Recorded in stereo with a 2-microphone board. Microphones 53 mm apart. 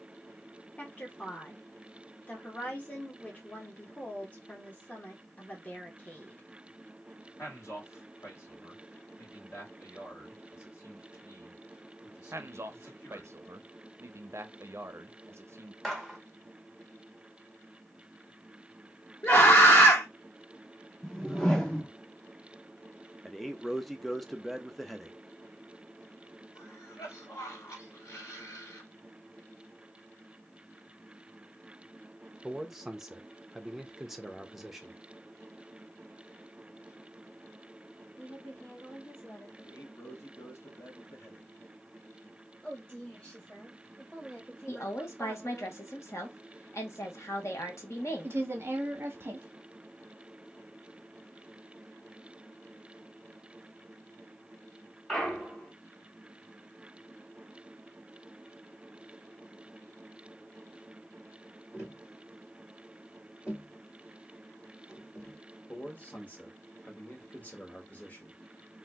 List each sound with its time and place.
0.8 s a woman speaking: 30° left (ahead or behind), 0.9 m
7.4 s a man speaking: 60° left (ahead or behind), 2.0 m
12.3 s a man speaking: 55° right (ahead or behind), 0.5 m
15.8 s a gunshot: 5° left (ahead or behind), 0.8 m
19.2 s a scream: 55° left (ahead or behind), 1.3 m
21.0 s a whoosh: 15° left (ahead or behind), 0.8 m
23.2 s a man speaking: centre (ahead or behind), 0.5 m
26.6 s a cough: 70° left (ahead or behind), 2 m
32.4 s a man speaking: 5° right (ahead or behind), 0.6 m
38.2 s a woman speaking: 60° left (ahead or behind), 1.4 m
39.6 s a man speaking: 60° left (ahead or behind), 1.3 m
42.6 s a woman speaking: 15° left (ahead or behind), 0.9 m
44.7 s a woman speaking: 60° left (ahead or behind), 1.1 m
48.2 s a woman speaking: 45° right (ahead or behind), 1.0 m
55.1 s a clunk: 15° left (ahead or behind), 0.9 m
61.7 s tapping: 60° left (ahead or behind), 2 m
65.7 s a man speaking: 30° left (ahead or behind), 1.1 m